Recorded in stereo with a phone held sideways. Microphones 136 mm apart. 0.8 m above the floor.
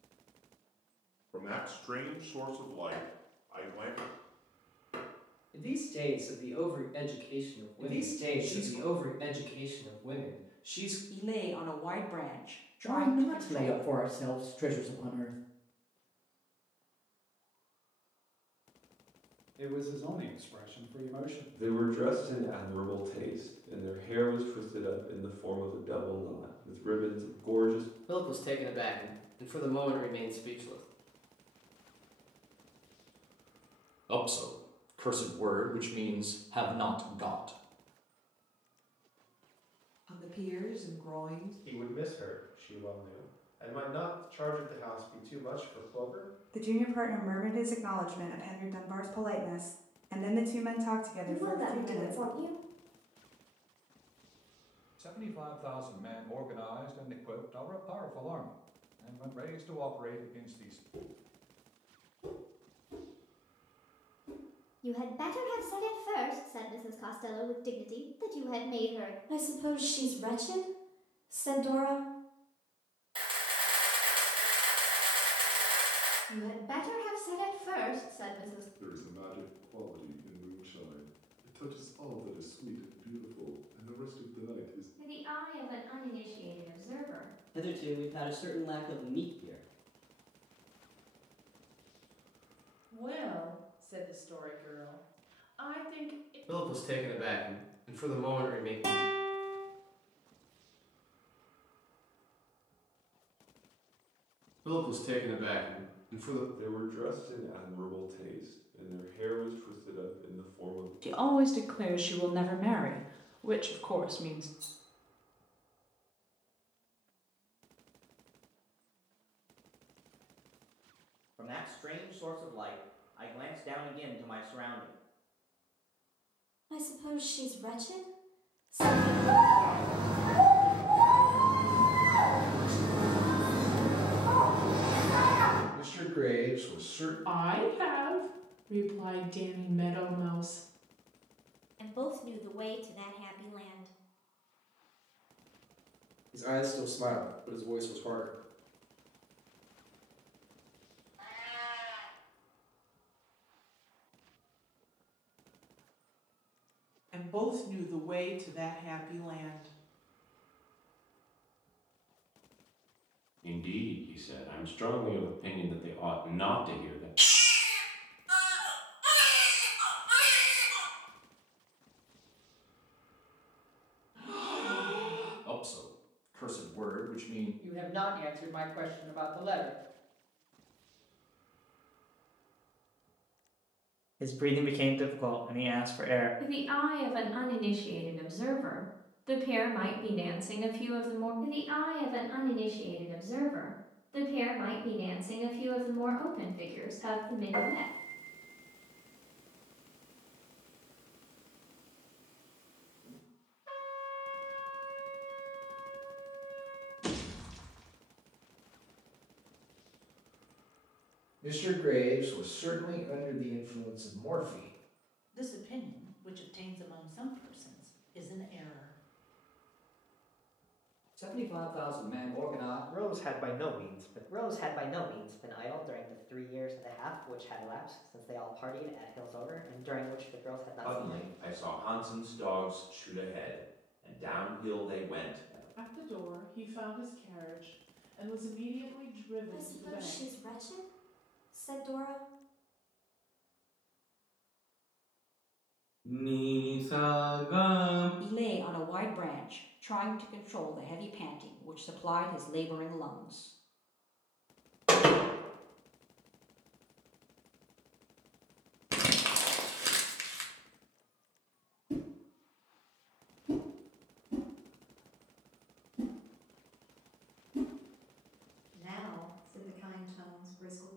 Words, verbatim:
From that strange source of light, I glamoured. In these days of the over-education of women, in these days of the over-education of women, she's we lay on a wide branch, trying not to lay up for ourselves treasures upon earth. It was his only expression for emotion. They were dressed in admirable taste, and their hair was twisted up in the form of a double knot, with ribbons of gorgeous... Philip was taken aback, and for the moment remained speechless. Upso, cursed word, which means have not got. On the piers and groins. He would miss her, she well knew, and might not the charge of the house be too much for Clover? The junior partner murmured his acknowledgement of Henry Dunbar's politeness, and then the two men talked together for a few minutes. Won't you? seventy-five thousand men organized and equipped are a powerful army, and when raised to operate against these... You had better have said it first, said Missus Costello with dignity, that you had made her. I suppose she's wretched, said Dora. You had better have said it first, said Missus There is a magic quality in moonshine. It touches all that is sweet and beautiful, and the rest of the night is... To the eye of an uninitiated observer. Hitherto, we've had a certain lack of meat here. Well, said the story girl, I think it... Philip was taken aback, and for the moment remained... Philip was taken aback, and for the... They were dressed in admirable taste, and their hair was twisted up in the form of... She always declares she will never marry, which, of course, means... From that strange source of light, I glanced down again to my surroundings. I suppose she's wretched? Mister Graves was certain... I have, replied Danny Meadowmouse. And both knew the way to that happy land. His eyes still smiled, but his voice was harder. And both knew the way to that happy land. Indeed, he said, I am strongly of opinion that they ought not to hear that. Upso, cursed word, which means... You have not answered my question about the letter. His breathing became difficult, and he asked for air. With the eye of an uninitiated observer, the pair might be dancing a few of the more... With the eye of an uninitiated observer, the pair might be dancing a few of the more open figures of the minuet. Mister Graves was certainly under the influence of morphine. This opinion, which obtains among some persons, is an error. Seventy-five thousand men organized. Rose had by no means been Rose had by no means been idle during the three years and a half which had elapsed since they all partied at Hillsover, and during which the girls had not Suddenly, seen I saw Hanson's dogs shoot ahead, and downhill they went. At the door, he found his carriage, and was immediately driven to the bank. She's wretched? Said Dora. He lay on a wide branch, trying to control the heavy panting which supplied his laboring lungs. Now, said the kind tones, bristled.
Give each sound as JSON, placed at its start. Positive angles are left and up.
{"t": 1.3, "sound": "a man speaking", "side_deg": 35, "distance_m": 0.6}
{"t": 2.9, "sound": "chopping", "side_deg": -75, "distance_m": 1.5}
{"t": 5.5, "sound": "a man speaking", "side_deg": 35, "distance_m": 1.4}
{"t": 7.8, "sound": "a man speaking", "side_deg": -45, "distance_m": 1.8}
{"t": 11.1, "sound": "a woman speaking", "side_deg": 20, "distance_m": 0.8}
{"t": 12.8, "sound": "a man speaking", "side_deg": 10, "distance_m": 0.9}
{"t": 19.6, "sound": "a man speaking", "side_deg": -35, "distance_m": 0.9}
{"t": 21.5, "sound": "a man speaking", "side_deg": -70, "distance_m": 1.7}
{"t": 28.1, "sound": "a man speaking", "side_deg": 40, "distance_m": 0.6}
{"t": 34.1, "sound": "a man speaking", "side_deg": -40, "distance_m": 0.6}
{"t": 40.1, "sound": "a woman speaking", "side_deg": -10, "distance_m": 1.0}
{"t": 41.6, "sound": "a man speaking", "side_deg": 45, "distance_m": 1.3}
{"t": 46.5, "sound": "a woman speaking", "side_deg": -15, "distance_m": 0.7}
{"t": 51.3, "sound": "a woman speaking", "side_deg": -65, "distance_m": 1.9}
{"t": 55.0, "sound": "a man speaking", "side_deg": -10, "distance_m": 0.8}
{"t": 60.9, "sound": "a whoosh", "side_deg": -65, "distance_m": 1.9}
{"t": 64.8, "sound": "a woman speaking", "side_deg": 25, "distance_m": 0.7}
{"t": 69.3, "sound": "a woman speaking", "side_deg": -60, "distance_m": 1.7}
{"t": 73.2, "sound": "a camera shutter", "side_deg": -40, "distance_m": 0.7}
{"t": 76.3, "sound": "a woman speaking", "side_deg": 30, "distance_m": 1.0}
{"t": 78.8, "sound": "a man speaking", "side_deg": -60, "distance_m": 1.6}
{"t": 85.0, "sound": "a woman speaking", "side_deg": -70, "distance_m": 1.4}
{"t": 87.5, "sound": "a man speaking", "side_deg": 45, "distance_m": 1.3}
{"t": 92.9, "sound": "a woman speaking", "side_deg": -45, "distance_m": 0.9}
{"t": 96.5, "sound": "a man speaking", "side_deg": 0, "distance_m": 1.0}
{"t": 98.8, "sound": "a guitar", "side_deg": -55, "distance_m": 0.7}
{"t": 104.7, "sound": "a man speaking", "side_deg": -45, "distance_m": 1.3}
{"t": 106.5, "sound": "a man speaking", "side_deg": -70, "distance_m": 1.1}
{"t": 111.0, "sound": "a woman speaking", "side_deg": -10, "distance_m": 0.6}
{"t": 114.6, "sound": "a rattle", "side_deg": -70, "distance_m": 1.1}
{"t": 121.4, "sound": "a man speaking", "side_deg": -30, "distance_m": 0.6}
{"t": 126.7, "sound": "a woman speaking", "side_deg": -40, "distance_m": 0.8}
{"t": 128.8, "sound": "a scream", "side_deg": -35, "distance_m": 0.7}
{"t": 135.7, "sound": "a man speaking", "side_deg": -40, "distance_m": 0.8}
{"t": 137.2, "sound": "a woman speaking", "side_deg": -45, "distance_m": 1.1}
{"t": 141.8, "sound": "a woman speaking", "side_deg": 50, "distance_m": 0.6}
{"t": 146.3, "sound": "a man speaking", "side_deg": -55, "distance_m": 1.1}
{"t": 151.2, "sound": "a cat meowing", "side_deg": -65, "distance_m": 2.0}
{"t": 157.1, "sound": "a woman speaking", "side_deg": -15, "distance_m": 1.0}
{"t": 163.4, "sound": "a man speaking", "side_deg": 45, "distance_m": 0.8}
{"t": 167.2, "sound": "a baby crying", "side_deg": -45, "distance_m": 1.5}
{"t": 174.2, "sound": "a gasp", "side_deg": -40, "distance_m": 0.8}
{"t": 175.4, "sound": "a man speaking", "side_deg": 20, "distance_m": 1.0}
{"t": 177.6, "sound": "a woman speaking", "side_deg": -65, "distance_m": 1.5}
{"t": 184.2, "sound": "a man speaking", "side_deg": -15, "distance_m": 0.6}
{"t": 186.4, "sound": "a woman speaking", "side_deg": -5, "distance_m": 0.9}
{"t": 191.4, "sound": "a woman speaking", "side_deg": -60, "distance_m": 1.3}
{"t": 197.5, "sound": "a piano", "side_deg": -90, "distance_m": 1.5}
{"t": 203.7, "sound": "a trumpet", "side_deg": 35, "distance_m": 0.6}
{"t": 207.0, "sound": "a pop", "side_deg": 0, "distance_m": 0.5}
{"t": 211.4, "sound": "a man speaking", "side_deg": -55, "distance_m": 1.4}
{"t": 215.3, "sound": "a woman speaking", "side_deg": 70, "distance_m": 0.9}
{"t": 221.2, "sound": "a man speaking", "side_deg": 40, "distance_m": 1.1}
{"t": 222.9, "sound": "a man speaking", "side_deg": 15, "distance_m": 0.7}
{"t": 224.3, "sound": "a man speaking", "side_deg": 30, "distance_m": 0.7}
{"t": 230.8, "sound": "a man speaking", "side_deg": -70, "distance_m": 1.8}
{"t": 235.8, "sound": "a woman speaking", "side_deg": -55, "distance_m": 1.5}
{"t": 239.5, "sound": "a woman speaking", "side_deg": 25, "distance_m": 1.0}
{"t": 246.1, "sound": "singing", "side_deg": 50, "distance_m": 0.8}
{"t": 248.2, "sound": "a woman speaking", "side_deg": 50, "distance_m": 0.7}
{"t": 254.9, "sound": "a door slam", "side_deg": -10, "distance_m": 1.1}
{"t": 258.9, "sound": "crumpling", "side_deg": -25, "distance_m": 0.5}
{"t": 261.9, "sound": "a whoosh", "side_deg": -60, "distance_m": 1.3}
{"t": 268.7, "sound": "a woman speaking", "side_deg": -40, "distance_m": 1.4}